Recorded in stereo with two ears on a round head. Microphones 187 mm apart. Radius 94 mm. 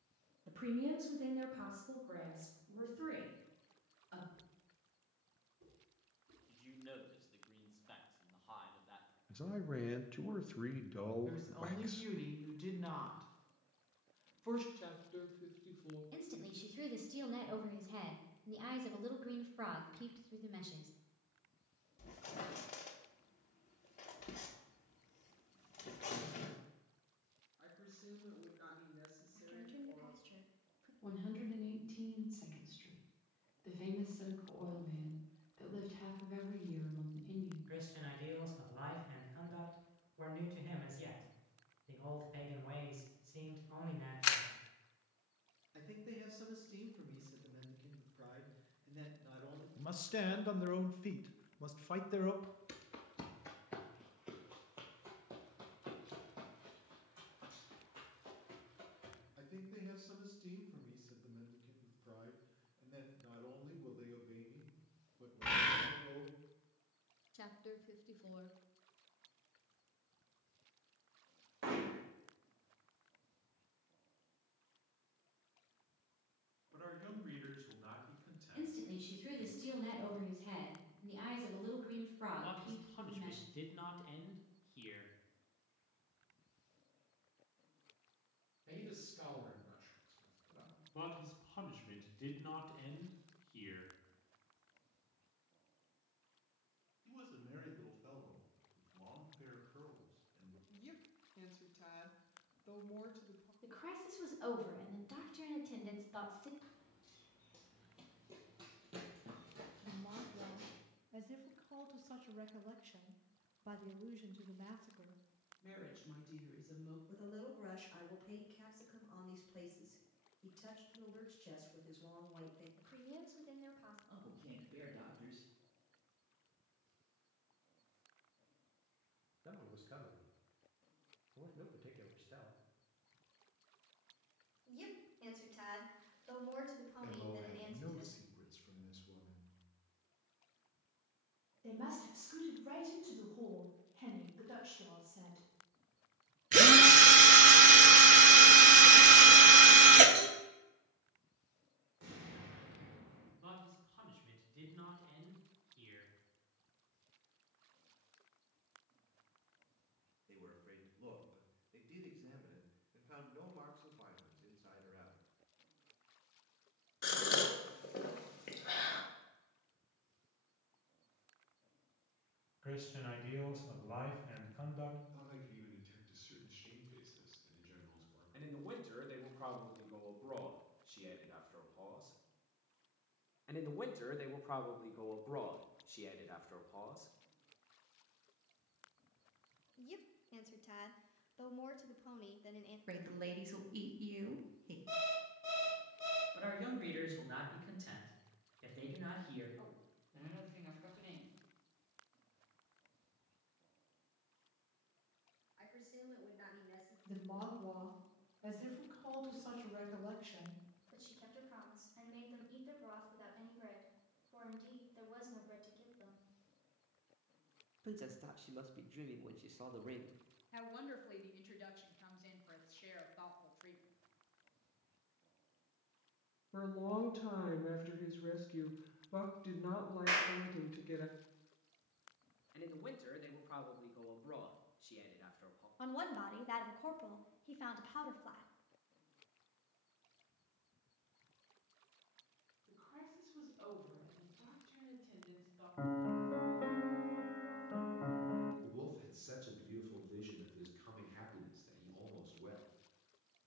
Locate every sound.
0.5 s a woman speaking: 30° right (ahead or behind), 0.7 m; by 4.2 s 65° right (ahead or behind), 3.5 m
4.3 s a whoosh: 70° right (ahead or behind), 1.9 m
6.5 s a man speaking: centre (ahead or behind), 0.9 m
9.3 s a man speaking: 5° left (ahead or behind), 0.5 m
11.2 s a woman speaking: 5° right (ahead or behind), 1.1 m
14.8 s a woman speaking: 20° left (ahead or behind), 1.4 m
16.1 s a woman speaking: 20° right (ahead or behind), 0.9 m
22.0 s a squeak: 35° left (ahead or behind), 0.5 m
27.6 s a woman speaking: 55° right (ahead or behind), 1.7 m
29.4 s a woman speaking: 75° right (ahead or behind), 1.2 m
31.0 s a woman speaking: 5° left (ahead or behind), 2.5 m
37.7 s a man speaking: 75° right (ahead or behind), 3 m
44.2 s a camera shutter: 70° left (ahead or behind), 0.6 m
45.7 s a man speaking: 55° right (ahead or behind), 1.7 m
49.8 s a man speaking: 40° left (ahead or behind), 0.5 m
52.4 s footsteps: 40° left (ahead or behind), 1.0 m; by 59.2 s 30° right (ahead or behind), 4.5 m
59.4 s a man speaking: 25° right (ahead or behind), 1.3 m
65.4 s a bird: 5° left (ahead or behind), 1.4 m
67.3 s a woman speaking: 65° left (ahead or behind), 0.7 m
71.6 s hammering: 60° right (ahead or behind), 0.9 m
76.7 s a man speaking: 75° right (ahead or behind), 1.4 m
78.5 s a woman speaking: 35° right (ahead or behind), 3 m
82.4 s a man speaking: 35° left (ahead or behind), 0.8 m
88.7 s a man speaking: 55° right (ahead or behind), 2.5 m
90.9 s a man speaking: 45° left (ahead or behind), 0.8 m
97.0 s a man speaking: 35° right (ahead or behind), 1.9 m
100.7 s a woman speaking: 30° left (ahead or behind), 0.7 m
103.6 s a woman speaking: 5° right (ahead or behind), 1.9 m
106.6 s running footsteps: 30° left (ahead or behind), 1.6 m; by 110.8 s 60° right (ahead or behind), 2 m
109.8 s a woman speaking: 35° right (ahead or behind), 0.7 m
115.6 s a woman speaking: 5° left (ahead or behind), 1.4 m
117.1 s a woman speaking: centre (ahead or behind), 3.5 m
122.8 s a woman speaking: 15° right (ahead or behind), 1.4 m
124.1 s a man speaking: 50° right (ahead or behind), 1.0 m
129.4 s a man speaking: 25° right (ahead or behind), 0.7 m
134.7 s a woman speaking: 5° right (ahead or behind), 3 m
137.0 s a man speaking: 50° left (ahead or behind), 1.0 m
141.6 s a woman speaking: 30° right (ahead or behind), 1.6 m
146.5 s a drill: 35° right (ahead or behind), 0.5 m
150.2 s a cowbell: 60° right (ahead or behind), 1.8 m
152.0 s an explosion: 55° right (ahead or behind), 2.0 m
153.4 s a man speaking: 75° right (ahead or behind), 2 m
160.3 s a man speaking: 45° right (ahead or behind), 1.3 m
167.0 s a gasp: 45° left (ahead or behind), 0.9 m
172.6 s a man speaking: 10° left (ahead or behind), 3.5 m
175.1 s a man speaking: 20° right (ahead or behind), 2.5 m
178.3 s a man speaking: 20° right (ahead or behind), 1.3 m
183.5 s a man speaking: 10° left (ahead or behind), 0.7 m
189.8 s a woman speaking: 30° left (ahead or behind), 0.5 m
192.9 s a woman speaking: 45° right (ahead or behind), 0.8 m
194.9 s an alarm clock: 15° right (ahead or behind), 2.5 m
196.3 s a man speaking: 50° right (ahead or behind), 1.9 m
199.6 s a man speaking: 15° right (ahead or behind), 2.5 m
205.6 s a woman speaking: 85° right, 2.5 m
207.1 s a woman speaking: 35° right (ahead or behind), 3 m
210.9 s a woman speaking: 20° right (ahead or behind), 2 m
217.8 s a man speaking: 30° right (ahead or behind), 0.7 m
220.5 s a woman speaking: 50° left (ahead or behind), 0.9 m
226.5 s a woman speaking: 40° left (ahead or behind), 0.8 m
230.1 s a clap: 50° right (ahead or behind), 1.6 m
232.5 s a man speaking: 60° left (ahead or behind), 0.8 m
235.8 s a woman speaking: 35° left (ahead or behind), 0.7 m
242.7 s a woman speaking: 50° right (ahead or behind), 2.5 m
245.8 s a piano: 10° left (ahead or behind), 0.8 m
248.6 s a man speaking: 75° right (ahead or behind), 2 m